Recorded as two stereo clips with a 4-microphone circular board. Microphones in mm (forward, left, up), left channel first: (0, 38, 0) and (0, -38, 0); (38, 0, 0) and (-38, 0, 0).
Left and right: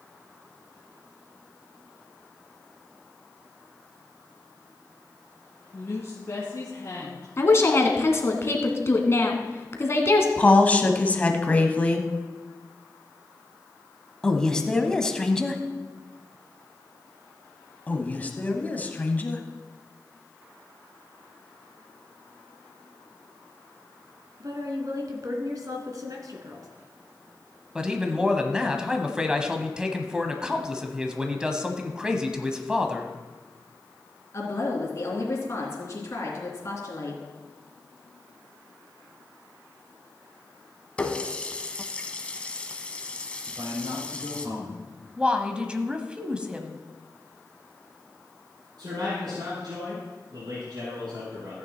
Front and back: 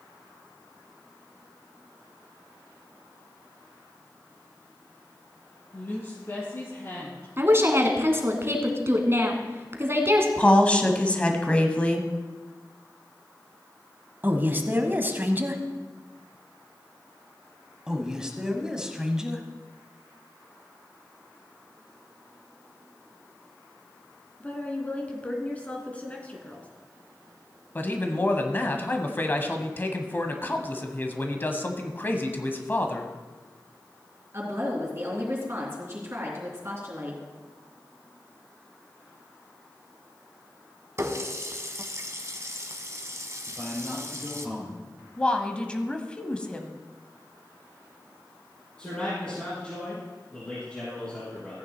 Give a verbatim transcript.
Loose Bessie's hand. I wish I had a pencil and paper to do it now, because I dare... Paul shook his head gravely. Oh, yes, there is, stranger. Oh, yes, there is, stranger. But are you willing to burden yourself with some extra girls? But even more than that, I'm afraid I shall be taken for an accomplice of his when he does something crazy to his father. A blow was the only response which he tried to expostulate. If I am not to go home. Why did you refuse him? Sir Magnus Mountjoy, the late General's elder brother.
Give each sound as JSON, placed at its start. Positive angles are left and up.
{"t": 5.7, "sound": "a woman speaking", "azimuth_deg": 50, "distance_m": 1.5}
{"t": 7.4, "sound": "a woman speaking", "azimuth_deg": 135, "distance_m": 1.6}
{"t": 10.4, "sound": "a woman speaking", "azimuth_deg": 50, "distance_m": 1.1}
{"t": 14.2, "sound": "a man speaking", "azimuth_deg": 160, "distance_m": 1.1}
{"t": 17.9, "sound": "a man speaking", "azimuth_deg": 115, "distance_m": 1.2}
{"t": 24.4, "sound": "a woman speaking", "azimuth_deg": -70, "distance_m": 2.0}
{"t": 27.8, "sound": "a man speaking", "azimuth_deg": -20, "distance_m": 1.1}
{"t": 34.3, "sound": "a woman speaking", "azimuth_deg": 135, "distance_m": 3.0}
{"t": 41.0, "sound": "a running tap", "azimuth_deg": 160, "distance_m": 1.0}
{"t": 43.5, "sound": "a man speaking", "azimuth_deg": -70, "distance_m": 5.0}
{"t": 45.2, "sound": "a woman speaking", "azimuth_deg": -45, "distance_m": 1.0}
{"t": 48.8, "sound": "a man speaking", "azimuth_deg": -70, "distance_m": 6.0}